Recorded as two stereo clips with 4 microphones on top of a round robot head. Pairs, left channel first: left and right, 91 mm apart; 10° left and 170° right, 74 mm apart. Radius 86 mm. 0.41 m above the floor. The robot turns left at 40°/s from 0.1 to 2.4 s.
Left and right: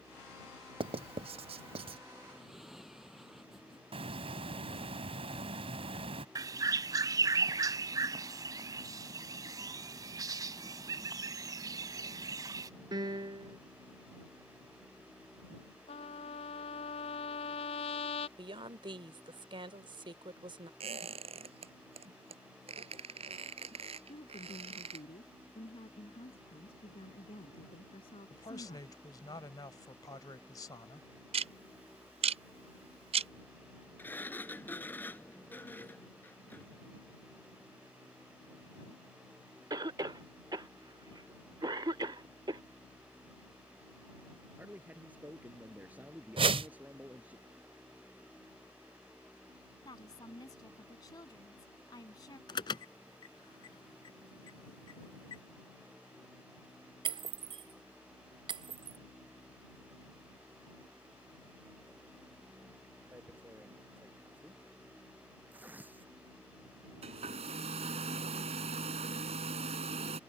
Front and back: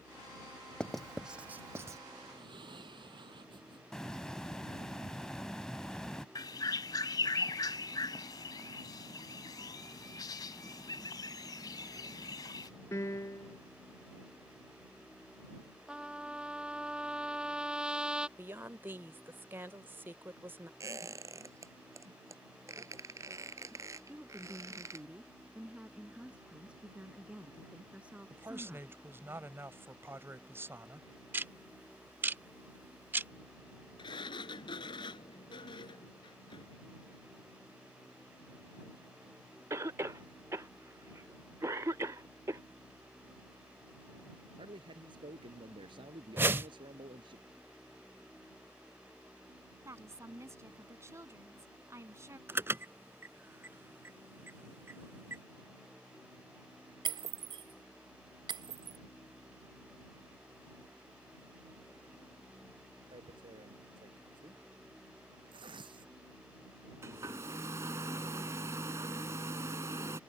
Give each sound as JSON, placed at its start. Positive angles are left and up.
{"t": 0.8, "sound": "writing", "azimuth_deg": -70}
{"t": 2.2, "sound": "breathing", "azimuth_deg": -170}
{"t": 3.9, "sound": "a hiss", "azimuth_deg": -70}
{"t": 6.3, "sound": "a bird", "azimuth_deg": -40}
{"t": 12.9, "sound": "a piano", "azimuth_deg": -45}
{"t": 15.9, "sound": "a trumpet", "azimuth_deg": 115}
{"t": 18.4, "sound": "a woman speaking", "azimuth_deg": -110}
{"t": 20.8, "sound": "a squeak", "azimuth_deg": -110}
{"t": 24.1, "sound": "a woman speaking", "azimuth_deg": 120}
{"t": 28.3, "sound": "a man speaking", "azimuth_deg": 135}
{"t": 31.3, "sound": "ticking", "azimuth_deg": -100}
{"t": 34.0, "sound": "a sliding door", "azimuth_deg": 20}
{"t": 39.7, "sound": "a cough", "azimuth_deg": -125}
{"t": 44.6, "sound": "a man speaking", "azimuth_deg": -165}
{"t": 46.4, "sound": "a whoosh", "azimuth_deg": -105}
{"t": 49.9, "sound": "a woman speaking", "azimuth_deg": 140}
{"t": 52.5, "sound": "an alarm", "azimuth_deg": 135}
{"t": 57.0, "sound": "breaking glass", "azimuth_deg": -135}
{"t": 63.1, "sound": "tearing paper", "azimuth_deg": -165}
{"t": 67.0, "sound": "a hair dryer", "azimuth_deg": -105}